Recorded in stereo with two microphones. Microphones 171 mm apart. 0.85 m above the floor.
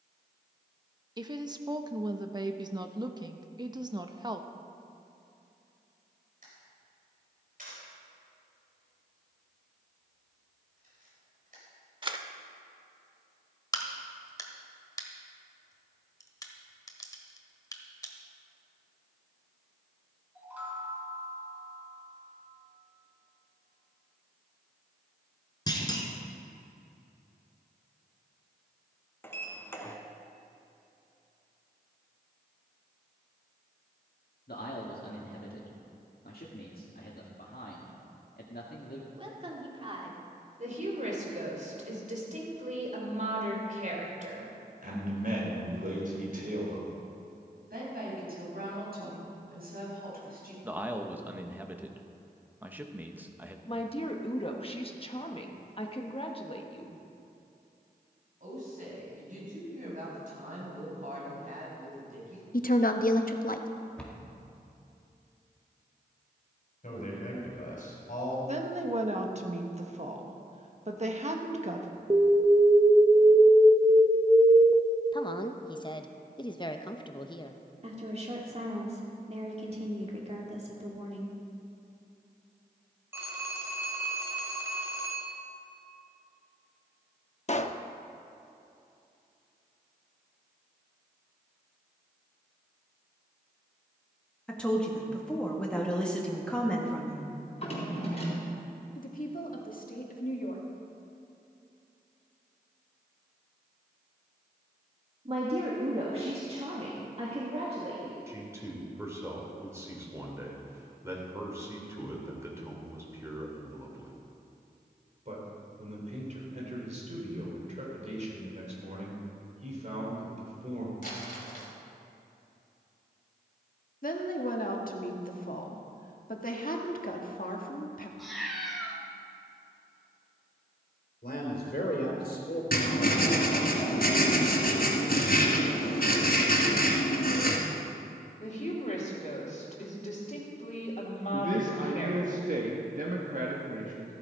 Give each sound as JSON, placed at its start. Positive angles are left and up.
{"t": 1.2, "sound": "a woman speaking", "side_deg": -25, "distance_m": 0.8}
{"t": 6.4, "sound": "a camera shutter", "side_deg": -60, "distance_m": 4.5}
{"t": 12.0, "sound": "a camera shutter", "side_deg": -30, "distance_m": 0.8}
{"t": 13.7, "sound": "a crack", "side_deg": 20, "distance_m": 1.4}
{"t": 20.4, "sound": "a chime", "side_deg": -10, "distance_m": 3.5}
{"t": 25.7, "sound": "a clunk", "side_deg": 25, "distance_m": 1.9}
{"t": 29.2, "sound": "a sliding door", "side_deg": 15, "distance_m": 1.4}
{"t": 34.5, "sound": "a man speaking", "side_deg": 70, "distance_m": 1.7}
{"t": 39.1, "sound": "a woman speaking", "side_deg": -35, "distance_m": 2.0}
{"t": 40.6, "sound": "a woman speaking", "side_deg": -50, "distance_m": 3.0}
{"t": 44.8, "sound": "a man speaking", "side_deg": -60, "distance_m": 4.0}
{"t": 47.7, "sound": "a woman speaking", "side_deg": -70, "distance_m": 4.5}
{"t": 50.6, "sound": "a man speaking", "side_deg": -10, "distance_m": 1.0}
{"t": 53.6, "sound": "a woman speaking", "side_deg": 35, "distance_m": 1.1}
{"t": 58.4, "sound": "a woman speaking", "side_deg": -55, "distance_m": 5.0}
{"t": 62.5, "sound": "a woman speaking", "side_deg": 60, "distance_m": 0.7}
{"t": 64.0, "sound": "a cupboard door", "side_deg": 5, "distance_m": 1.9}
{"t": 66.8, "sound": "a man speaking", "side_deg": 55, "distance_m": 4.5}
{"t": 68.5, "sound": "a woman speaking", "side_deg": -45, "distance_m": 1.2}
{"t": 72.1, "sound": "an alarm", "side_deg": -25, "distance_m": 1.3}
{"t": 75.1, "sound": "a woman speaking", "side_deg": 30, "distance_m": 0.7}
{"t": 77.8, "sound": "a woman speaking", "side_deg": -40, "distance_m": 1.9}
{"t": 83.1, "sound": "a phone ringing", "side_deg": -15, "distance_m": 2.0}
{"t": 87.5, "sound": "a pop", "side_deg": 45, "distance_m": 0.6}
{"t": 94.5, "sound": "a woman speaking", "side_deg": 5, "distance_m": 1.5}
{"t": 97.5, "sound": "a drawer", "side_deg": 40, "distance_m": 3.5}
{"t": 99.0, "sound": "a woman speaking", "side_deg": 60, "distance_m": 1.9}
{"t": 105.2, "sound": "a woman speaking", "side_deg": -35, "distance_m": 1.6}
{"t": 108.3, "sound": "a man speaking", "side_deg": -15, "distance_m": 2.5}
{"t": 115.2, "sound": "a man speaking", "side_deg": -45, "distance_m": 3.5}
{"t": 121.0, "sound": "crumpling", "side_deg": 55, "distance_m": 3.0}
{"t": 124.0, "sound": "a woman speaking", "side_deg": 60, "distance_m": 1.5}
{"t": 128.2, "sound": "a cat meowing", "side_deg": 0, "distance_m": 2.5}
{"t": 131.2, "sound": "a man speaking", "side_deg": 70, "distance_m": 3.0}
{"t": 132.7, "sound": "writing", "side_deg": 65, "distance_m": 2.0}
{"t": 138.4, "sound": "a woman speaking", "side_deg": 45, "distance_m": 2.0}
{"t": 141.3, "sound": "a man speaking", "side_deg": -55, "distance_m": 1.4}